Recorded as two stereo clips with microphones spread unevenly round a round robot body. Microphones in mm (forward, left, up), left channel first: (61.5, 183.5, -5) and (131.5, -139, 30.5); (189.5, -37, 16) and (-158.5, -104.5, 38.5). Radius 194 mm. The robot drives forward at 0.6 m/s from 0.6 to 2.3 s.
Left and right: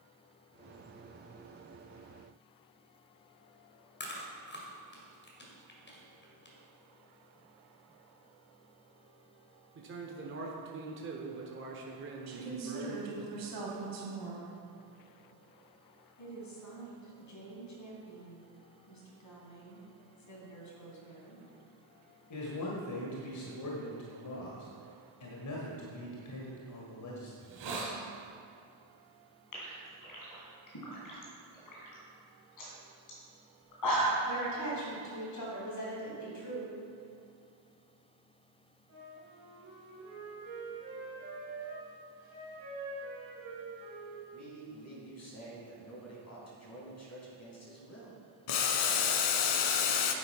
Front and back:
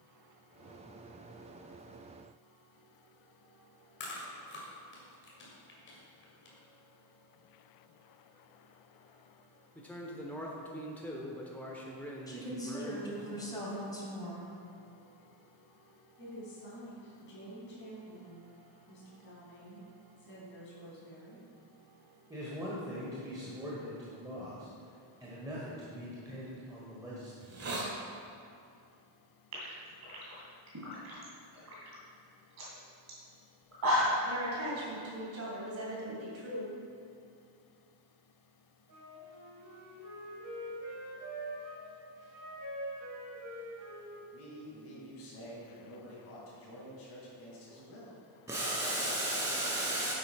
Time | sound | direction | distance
4.0 | chewing | 60° left | 2 m
9.8 | a man speaking | 65° right | 1.1 m
12.3 | a woman speaking | 65° right | 3 m
16.2 | a woman speaking | 70° left | 3 m
22.3 | a man speaking | 110° left | 1.3 m
27.4 | a hiss | 120° right | 1.7 m
29.5 | a gasp | 140° left | 2.5 m
34.2 | a woman speaking | 140° left | 3 m
38.9 | a flute | 135° right | 3 m
44.3 | a man speaking | 65° left | 3 m
48.5 | boiling | 110° left | 0.8 m